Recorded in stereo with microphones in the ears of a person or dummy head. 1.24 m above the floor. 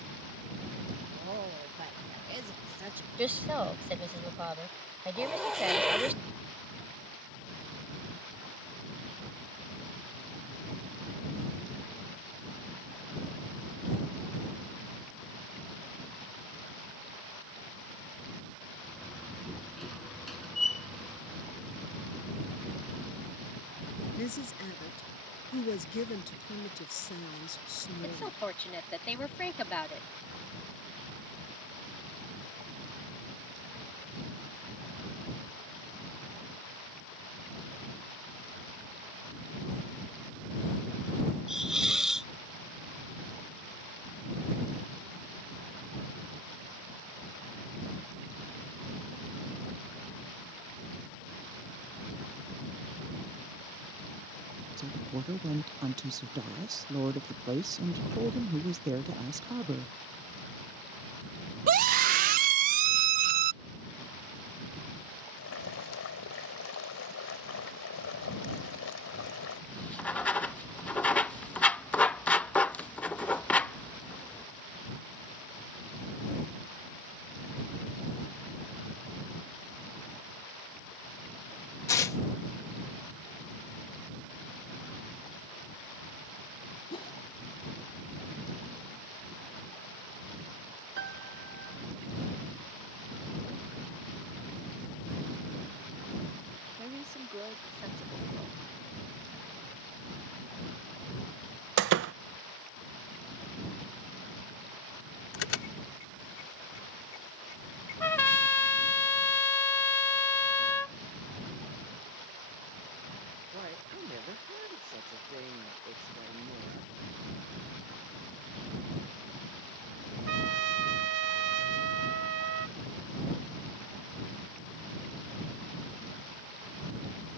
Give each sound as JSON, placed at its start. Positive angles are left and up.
{"t": 1.1, "sound": "a woman speaking", "side_deg": -60}
{"t": 3.2, "sound": "a woman speaking", "side_deg": -10}
{"t": 5.2, "sound": "a zipper", "side_deg": -5}
{"t": 18.8, "sound": "a door slam", "side_deg": 0}
{"t": 24.2, "sound": "a woman speaking", "side_deg": 50}
{"t": 28.0, "sound": "a woman speaking", "side_deg": 10}
{"t": 41.5, "sound": "a hiss", "side_deg": -5}
{"t": 54.8, "sound": "a woman speaking", "side_deg": -20}
{"t": 61.7, "sound": "a scream", "side_deg": -50}
{"t": 65.4, "sound": "boiling", "side_deg": 85}
{"t": 69.7, "sound": "writing", "side_deg": 10}
{"t": 81.9, "sound": "tearing paper", "side_deg": 15}
{"t": 86.9, "sound": "a whoosh", "side_deg": 25}
{"t": 91.0, "sound": "a piano", "side_deg": -60}
{"t": 96.8, "sound": "a woman speaking", "side_deg": -15}
{"t": 101.8, "sound": "a door slam", "side_deg": -65}
{"t": 105.3, "sound": "an alarm", "side_deg": 75}
{"t": 108.0, "sound": "a trumpet", "side_deg": 15}
{"t": 113.5, "sound": "a woman speaking", "side_deg": -40}
{"t": 120.3, "sound": "a trumpet", "side_deg": -60}